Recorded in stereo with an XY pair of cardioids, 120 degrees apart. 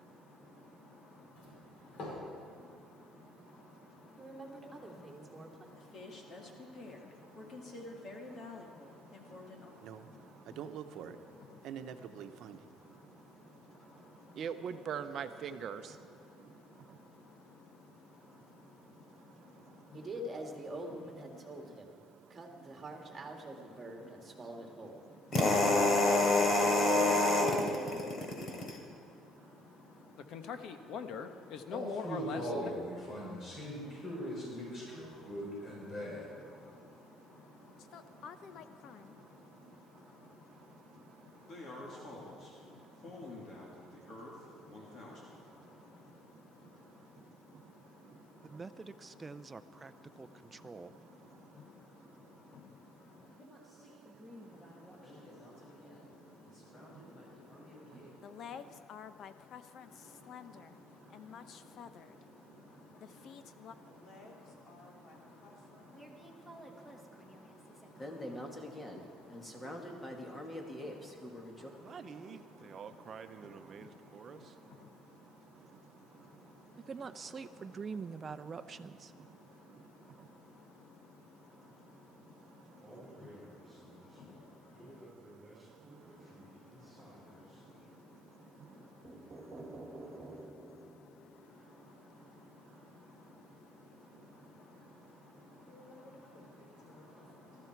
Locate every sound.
1.4 s a doorbell: 60° left, 5 m
4.2 s a woman speaking: 15° right, 3 m
5.8 s a woman speaking: 45° left, 2.5 m
9.8 s a man speaking: 70° right, 1.0 m
14.3 s a woman speaking: 50° right, 0.7 m
19.9 s a man speaking: 30° right, 2 m
25.3 s a drill: 40° left, 2.5 m
30.2 s a man speaking: 60° left, 1.2 m
31.7 s a man speaking: 35° left, 6.5 m
37.8 s a woman speaking: 60° left, 1.0 m
41.5 s a man speaking: 45° left, 3 m
48.4 s a man speaking: 20° right, 0.6 m
53.3 s a woman speaking: 15° left, 2.5 m
55.0 s a man speaking: 40° left, 7 m
58.2 s a woman speaking: 50° left, 0.9 m
63.8 s a woman speaking: 55° left, 3 m
66.0 s a woman speaking: 5° left, 2 m
68.0 s a man speaking: 15° left, 2.5 m
71.8 s a man speaking: 40° right, 0.9 m
76.8 s a woman speaking: 35° right, 0.6 m
82.8 s a man speaking: 5° right, 7 m
89.0 s knocking: 25° right, 2.5 m
95.7 s a woman speaking: 55° left, 3.5 m